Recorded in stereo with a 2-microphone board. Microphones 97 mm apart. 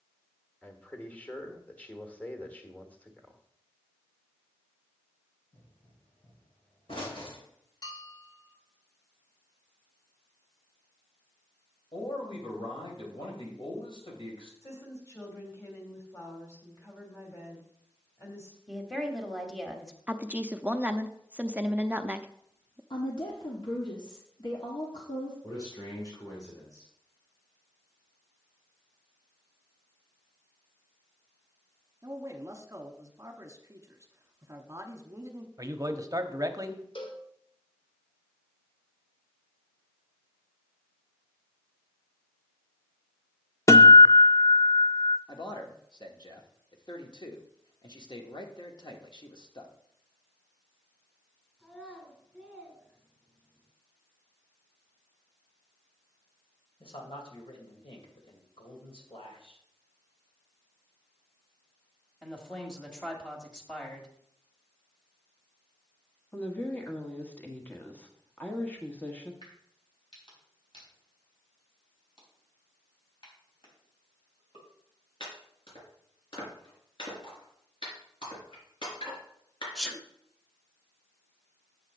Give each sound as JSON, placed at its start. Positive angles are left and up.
{"t": 0.6, "sound": "a man speaking", "side_deg": 15, "distance_m": 1.4}
{"t": 5.5, "sound": "a pop", "side_deg": 75, "distance_m": 3.0}
{"t": 7.8, "sound": "a bell", "side_deg": 40, "distance_m": 1.1}
{"t": 11.9, "sound": "a man speaking", "side_deg": 65, "distance_m": 3.0}
{"t": 14.6, "sound": "a woman speaking", "side_deg": 30, "distance_m": 3.0}
{"t": 18.7, "sound": "a woman speaking", "side_deg": 0, "distance_m": 1.5}
{"t": 20.1, "sound": "a woman speaking", "side_deg": -15, "distance_m": 0.5}
{"t": 22.9, "sound": "a woman speaking", "side_deg": 50, "distance_m": 1.3}
{"t": 25.4, "sound": "a man speaking", "side_deg": 45, "distance_m": 2.5}
{"t": 32.0, "sound": "a man speaking", "side_deg": -35, "distance_m": 1.0}
{"t": 35.6, "sound": "a man speaking", "side_deg": -40, "distance_m": 0.8}
{"t": 37.0, "sound": "a cowbell", "side_deg": 60, "distance_m": 1.4}
{"t": 43.7, "sound": "a guitar", "side_deg": 30, "distance_m": 0.5}
{"t": 45.3, "sound": "a man speaking", "side_deg": 50, "distance_m": 1.3}
{"t": 51.6, "sound": "a child speaking", "side_deg": 15, "distance_m": 4.0}
{"t": 56.8, "sound": "a man speaking", "side_deg": 75, "distance_m": 2.5}
{"t": 62.2, "sound": "a man speaking", "side_deg": 5, "distance_m": 1.7}
{"t": 66.3, "sound": "a woman speaking", "side_deg": 15, "distance_m": 1.3}
{"t": 69.4, "sound": "a crack", "side_deg": 65, "distance_m": 3.5}
{"t": 75.2, "sound": "chopping", "side_deg": 65, "distance_m": 4.0}
{"t": 79.8, "sound": "a sneeze", "side_deg": 0, "distance_m": 1.2}